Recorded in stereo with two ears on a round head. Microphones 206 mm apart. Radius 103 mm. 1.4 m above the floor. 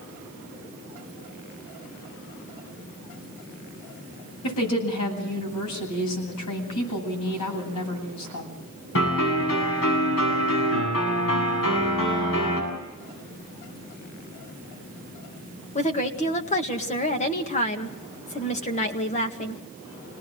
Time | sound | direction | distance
4.4 | a woman speaking | 90° left | 9 m
8.9 | a piano | 65° left (ahead or behind) | 8 m
15.8 | a woman speaking | 30° left (ahead or behind) | 1.8 m